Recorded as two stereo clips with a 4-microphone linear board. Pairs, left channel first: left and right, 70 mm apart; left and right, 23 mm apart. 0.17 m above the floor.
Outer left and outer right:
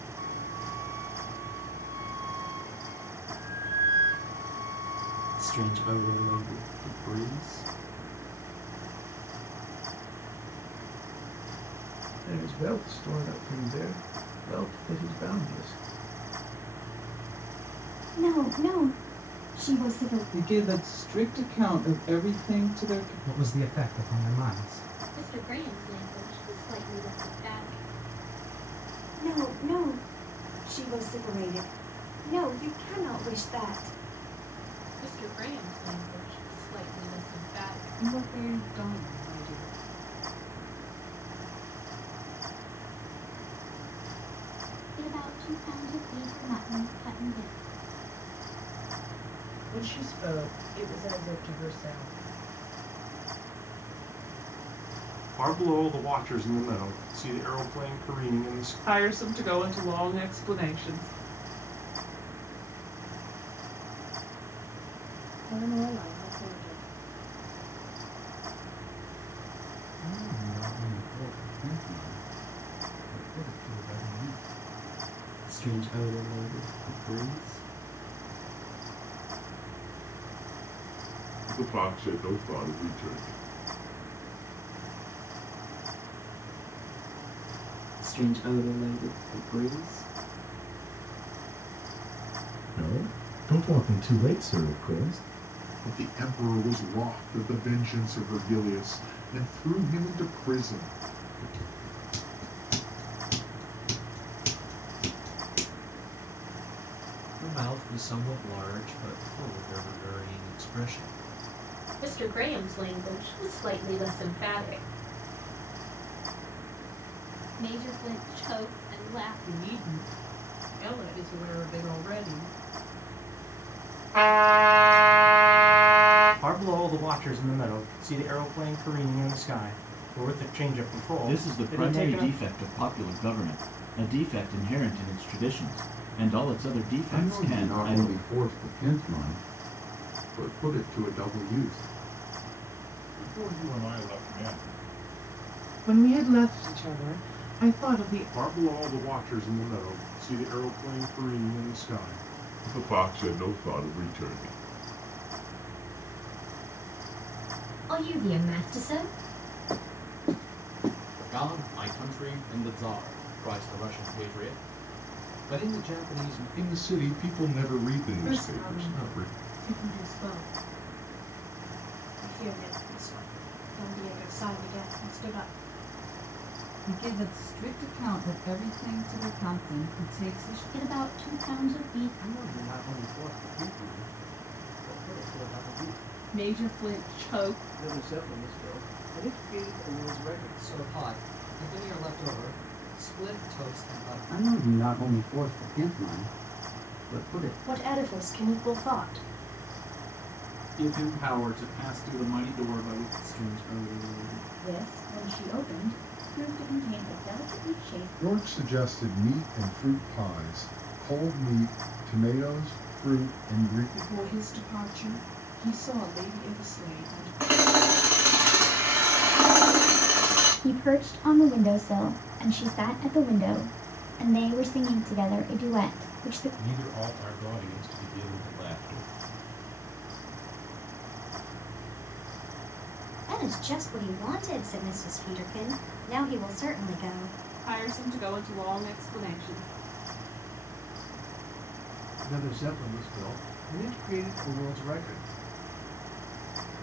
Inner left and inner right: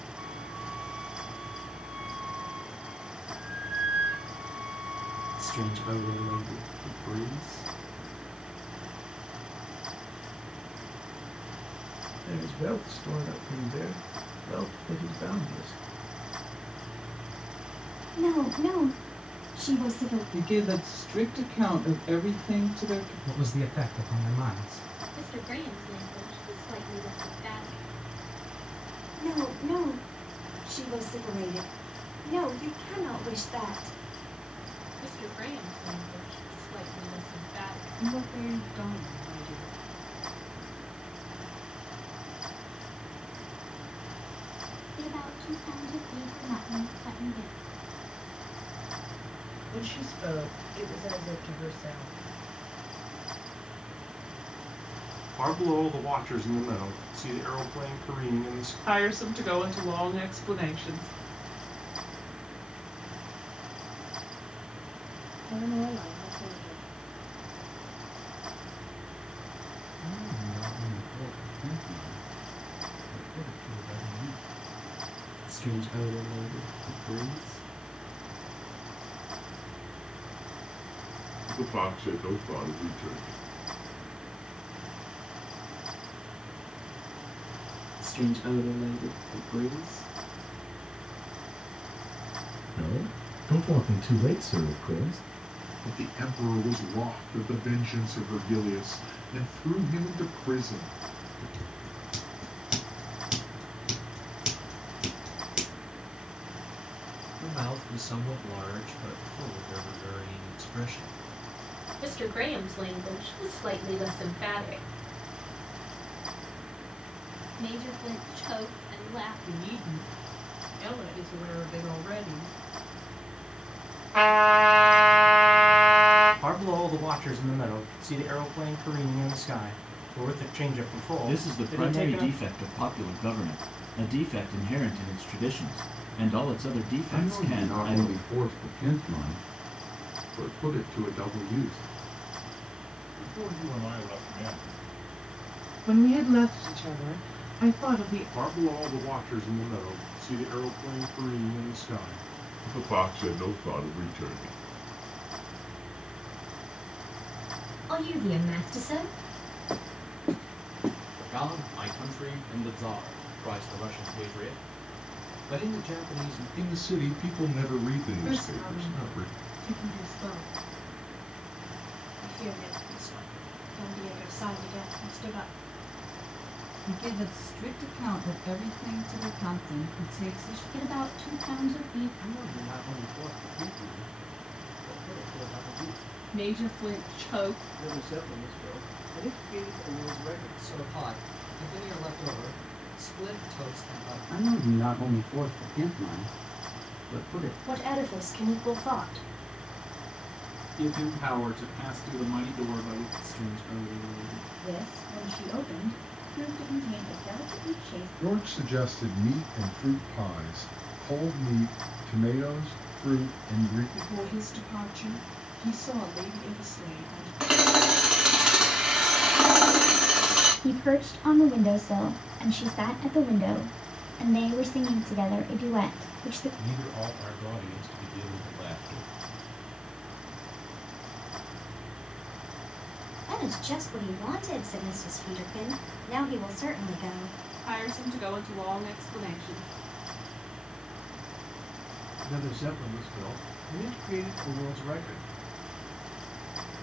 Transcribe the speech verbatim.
Strange overloaded debris. There is wealth stored up through there. Wealth that is boundless. No, no. She was little. They gave a strict account of everything to their... What was the effect upon their minds? Mister Graham's language was slightly less emphatic. No, no. She vociferated. No, you cannot wish that. Mister Graham's language was slightly less emphatic. In what way dumb, my dear? In about two pounds of beef or mutton, cut and baked. When she spoke, it was as if to herself. Far below, the watchers in the meadow could see the aeroplane careening in the sky. Tiresome to go into long explanations. Eleanor lighted a cordial. I know we are only orphan gentlemen, but put it to a better use. Strange odor-loaded debris. The fox had no thought of returning. Strange odor-loaded debris. No, don't want them too late, sir, of course. But the emperor was wroth at the vengeance of Virgilius and threw him into prison. The Her mouth was somewhat large, but full of ever-varying expression. Mister Graham's language was slightly less emphatic. Major Flint choked and laughed. You needn't. Ella is aware of it already. Far below, the watchers in the meadow could see the aeroplane careening in the sky. Terrific change of control. This is the primary defect of popular government, a defect inherent in its traditions, and all its other defects can... I know you not only force the pantomime, but put it to a double use. Before you and I left Manning... When we had left each other, I thought of the... Far below, the watchers in the meadow could see the aeroplane careening in the sky. But the fox had no thought of returning. Are you the master, sir? For God, my country, and the Tsar, cries the Russian patriot. But in the Japanese... In the city, people never read the newspapers. Not really. You can do both. I feared it would be so. Don Diego sighed again and stood up. They give a strict account of everything to their captain, who takes a... Get about two pounds of beef. I know you not only force the pantomime, but put it to a double use. Major Flint choked. The other Zeppelin was built, and it created a world's record. So pot. If any are left over, split, toast, and butter. I know you not only force the pantomime, but put it... What edifice can equal thought? Give him power to pass through the mighty door by which... Strange odor-loaded. This, when she opened, proved to contain a delicately chased... York suggested meat and fruit pies, cold meat, tomatoes, fruit, and Greek... Before his departure, he saw Lady Eversley and... He perched on the windowsill, and she sat at the window, and they were singing together a duet, which the... Neither ought our audience to begin with laughter. That is just what he wanted, said Missus Peterkin. Now he will certainly go. Tiresome to go into long explanations. Another Zeppelin was built, and it created a world's record.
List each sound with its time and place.
0.2 s a flute: 50° right (ahead or behind), 0.6 m
5.4 s a man speaking: 5° right (ahead or behind), 1.0 m
12.2 s a man speaking: 10° left (ahead or behind), 2.0 m
18.1 s a woman speaking: 30° right (ahead or behind), 1.2 m
20.3 s a woman speaking: 40° right (ahead or behind), 2.0 m
23.2 s a man speaking: 50° right (ahead or behind), 2.5 m
25.2 s a woman speaking: 25° left (ahead or behind), 1.5 m
29.2 s a woman speaking: 35° right (ahead or behind), 1.9 m
35.0 s a woman speaking: 10° right (ahead or behind), 2.5 m
38.0 s a woman speaking: 20° right (ahead or behind), 1.7 m
45.0 s a woman speaking: 10° left (ahead or behind), 1.3 m
49.7 s a woman speaking: 50° right (ahead or behind), 2 m
55.4 s a man speaking: 5° left (ahead or behind), 1.1 m
58.9 s a woman speaking: 35° right (ahead or behind), 1.8 m
65.5 s a woman speaking: 20° right (ahead or behind), 2.0 m
70.0 s a man speaking: 50° right (ahead or behind), 2.5 m
75.5 s a man speaking: 15° right (ahead or behind), 1.7 m
81.5 s a man speaking: 5° left (ahead or behind), 1.7 m
88.0 s a man speaking: 20° right (ahead or behind), 1.5 m
92.8 s a man speaking: 5° right (ahead or behind), 2 m
95.8 s a man speaking: 30° right (ahead or behind), 1.4 m
101.5 s scissors: 35° right (ahead or behind), 1.6 m
107.4 s a man speaking: 15° right (ahead or behind), 2.0 m
112.0 s a woman speaking: 40° right (ahead or behind), 1.9 m
117.6 s a woman speaking: 20° right (ahead or behind), 1.1 m
119.4 s a woman speaking: 35° right (ahead or behind), 1.8 m
124.1 s a trumpet: 35° right (ahead or behind), 1.7 m
126.4 s a man speaking: 20° right (ahead or behind), 1.1 m
131.3 s a man speaking: 20° left (ahead or behind), 1.5 m
137.1 s a man speaking: 40° right (ahead or behind), 1.7 m
143.2 s a man speaking: 20° right (ahead or behind), 2.0 m
145.9 s a woman speaking: 15° right (ahead or behind), 1.6 m
148.3 s a man speaking: 10° right (ahead or behind), 1.6 m
152.7 s a man speaking: 10° right (ahead or behind), 1.1 m
157.9 s a woman speaking: 10° right (ahead or behind), 2 m
159.7 s footsteps: 55° right (ahead or behind), 1.3 m; by 160.9 s 75° right (ahead or behind), 1.2 m
161.2 s a man speaking: 20° right (ahead or behind), 1.3 m
166.6 s a man speaking: 5° right (ahead or behind), 1.3 m
168.2 s a woman speaking: 40° right (ahead or behind), 1.6 m
172.2 s a woman speaking: 40° right (ahead or behind), 1.4 m
176.9 s a woman speaking: 25° left (ahead or behind), 1.2 m
180.7 s a woman speaking: 15° left (ahead or behind), 1.3 m
182.2 s a man speaking: 10° left (ahead or behind), 1.0 m
186.3 s a woman speaking: 20° left (ahead or behind), 1.3 m
187.8 s a man speaking: 25° right (ahead or behind), 1.3 m
190.6 s a man speaking: 20° right (ahead or behind), 1.1 m
194.3 s a man speaking: 20° right (ahead or behind), 1.4 m
197.7 s a woman speaking: 10° right (ahead or behind), 1.1 m
200.8 s a man speaking: 20° right (ahead or behind), 1.3 m
203.2 s a man speaking: 30° left (ahead or behind), 1.4 m
204.6 s a woman speaking: 30° left (ahead or behind), 1.5 m
208.2 s a man speaking: 55° right (ahead or behind), 1.8 m
213.9 s a woman speaking: 20° right (ahead or behind), 1.7 m
217.4 s hammering: 35° right (ahead or behind), 0.6 m
220.6 s a woman speaking: 15° left (ahead or behind), 1.1 m
226.6 s a man speaking: 10° right (ahead or behind), 2.5 m
233.3 s a woman speaking: 5° right (ahead or behind), 1.0 m
237.7 s a woman speaking: 40° right (ahead or behind), 1.8 m
242.2 s a man speaking: 20° right (ahead or behind), 1.0 m